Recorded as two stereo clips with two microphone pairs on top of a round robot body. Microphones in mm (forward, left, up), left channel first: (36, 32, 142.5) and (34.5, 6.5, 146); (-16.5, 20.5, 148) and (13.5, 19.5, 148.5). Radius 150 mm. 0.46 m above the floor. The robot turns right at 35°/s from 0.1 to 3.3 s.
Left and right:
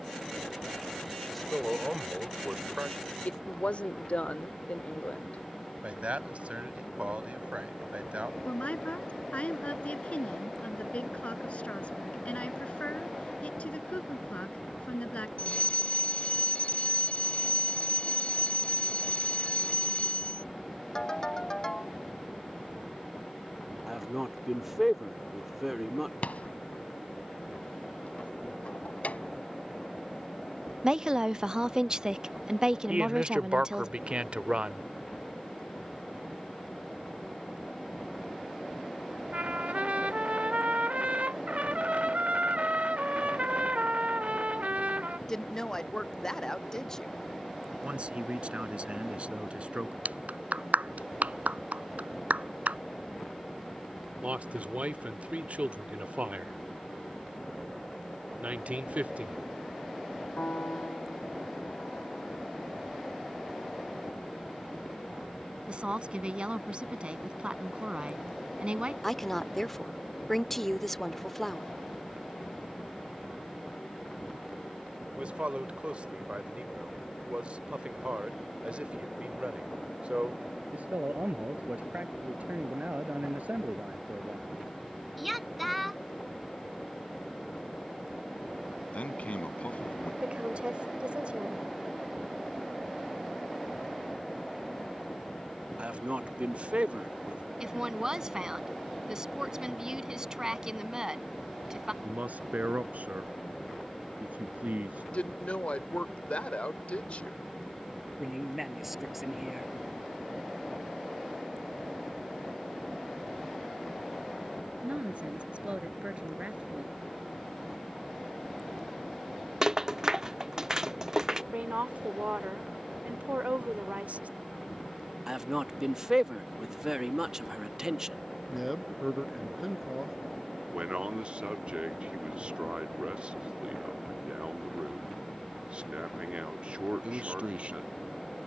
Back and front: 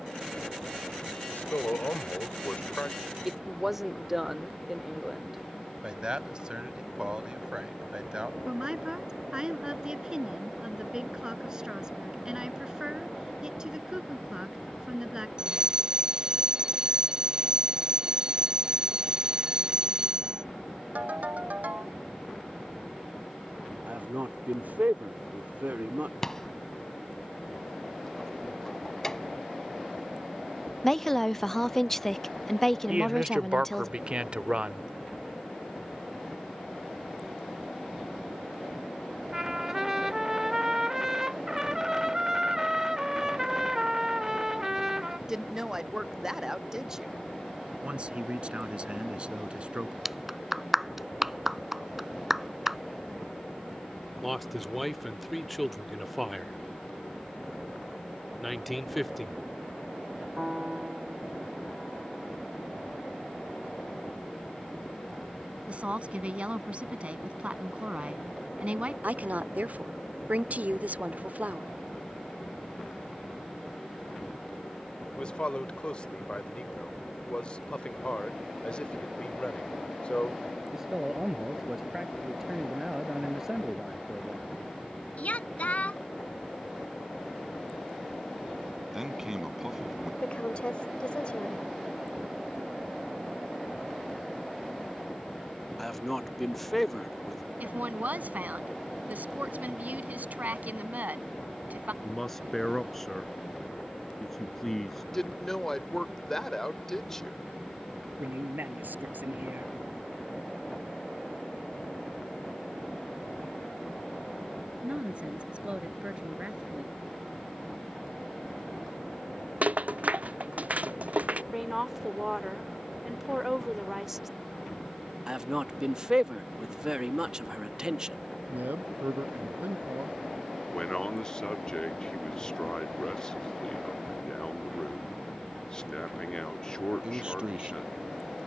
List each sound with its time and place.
1.3 s a man speaking: 165° left; by 3.1 s 130° right
3.2 s a woman speaking: 75° left; by 5.4 s 80° left
5.8 s a man speaking: 65° right
8.4 s a woman speaking: 60° left
15.4 s a fire alarm: 60° left
20.9 s a ringtone: 25° left
23.9 s a man speaking: 10° right
26.2 s a rattle: 105° left
30.8 s a woman speaking: 125° right
32.9 s a man speaking: 55° right
39.3 s a trumpet: 75° right
45.3 s a woman speaking: 60° left
47.8 s a man speaking: 55° right
50.0 s a clap: 85° right
54.2 s a man speaking: 95° right
60.4 s a piano: 65° left
65.7 s a woman speaking: 50° right
69.0 s a woman speaking: 15° left
75.2 s a man speaking: 130° right
80.7 s a man speaking: 80° right
85.2 s a woman speaking: 175° left
88.9 s a man speaking: 70° left
90.2 s a woman speaking: 135° right
95.8 s a man speaking: 100° right
97.6 s a woman speaking: 30° right
102.0 s a man speaking: 100° right
105.1 s a woman speaking: 105° left
108.2 s a man speaking: 15° right
114.8 s a woman speaking: 55° right
119.6 s a rattle: 25° right
121.5 s a woman speaking: 80° right
125.3 s a man speaking: 35° right
128.5 s a man speaking: 10° right
130.7 s a man speaking: 125° right
137.0 s a man speaking: 60° right